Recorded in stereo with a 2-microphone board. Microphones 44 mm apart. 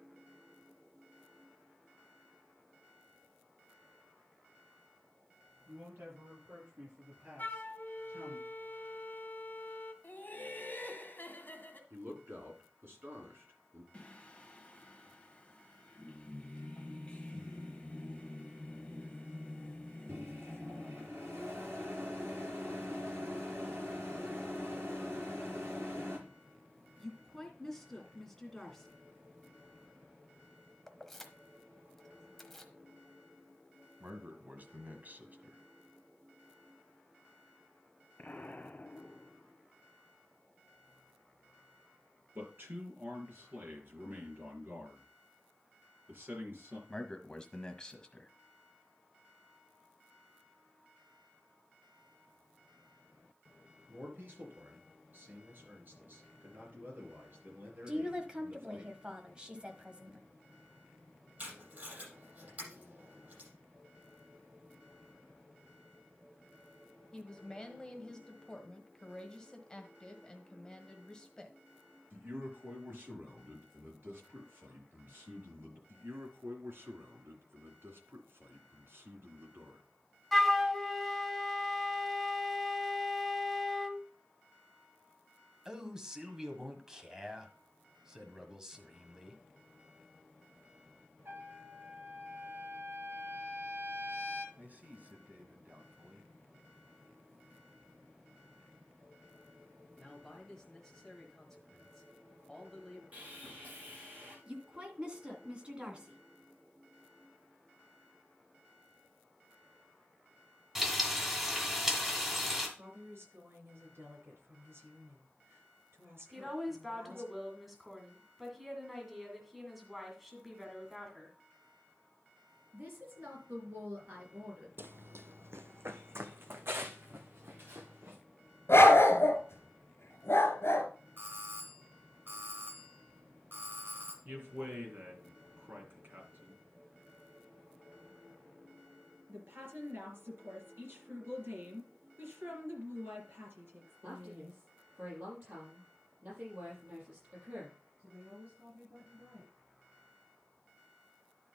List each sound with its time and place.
5.7 s a man speaking: 70° right (ahead or behind), 7 m; by 8.4 s 40° right (ahead or behind), 4.5 m
7.4 s a flute: 50° left (ahead or behind), 0.6 m
10.0 s laughter: 50° left (ahead or behind), 1.9 m
11.9 s a man speaking: 65° right (ahead or behind), 3.5 m
13.9 s singing: 25° left (ahead or behind), 1.5 m
20.1 s a microwave: 65° right (ahead or behind), 4.5 m
27.0 s a woman speaking: 5° left (ahead or behind), 2.5 m
30.9 s keys jangling: 5° left (ahead or behind), 1.0 m
34.0 s a man speaking: 45° right (ahead or behind), 1.7 m
38.2 s an explosion: 40° left (ahead or behind), 0.8 m
42.4 s a man speaking: 60° right (ahead or behind), 3.5 m
46.9 s a man speaking: 20° left (ahead or behind), 1.3 m
53.9 s a man speaking: 50° right (ahead or behind), 3.5 m
57.9 s a woman speaking: 25° right (ahead or behind), 1.4 m
61.4 s tape being pulled: 45° right (ahead or behind), 7 m
67.1 s a woman speaking: 20° left (ahead or behind), 1.6 m
72.1 s a man speaking: 60° right (ahead or behind), 5 m
75.9 s a man speaking: 65° right (ahead or behind), 2.5 m
80.3 s a flute: 5° left (ahead or behind), 0.7 m
85.7 s a man speaking: 15° right (ahead or behind), 1.4 m
91.2 s a trumpet: 70° right (ahead or behind), 1.9 m
94.5 s a man speaking: 40° right (ahead or behind), 2.0 m
100.0 s a man speaking: 5° left (ahead or behind), 1.6 m
103.1 s sawing: 45° right (ahead or behind), 3 m
104.5 s a woman speaking: 25° right (ahead or behind), 2.5 m
110.8 s frying: 10° right (ahead or behind), 2.5 m
112.8 s a woman speaking: 70° right (ahead or behind), 3.5 m
116.3 s a woman speaking: 5° right (ahead or behind), 1.9 m
122.7 s a woman speaking: 55° right (ahead or behind), 4.5 m
124.8 s running footsteps: 60° right (ahead or behind), 0.5 m
128.7 s a dog barking: 75° left (ahead or behind), 2 m
131.2 s a doorbell: 60° right (ahead or behind), 3 m
134.2 s a man speaking: 50° right (ahead or behind), 3.5 m
139.3 s a woman speaking: 60° right (ahead or behind), 3.5 m
144.0 s a woman speaking: 55° right (ahead or behind), 6 m
148.0 s a woman speaking: 40° right (ahead or behind), 5.5 m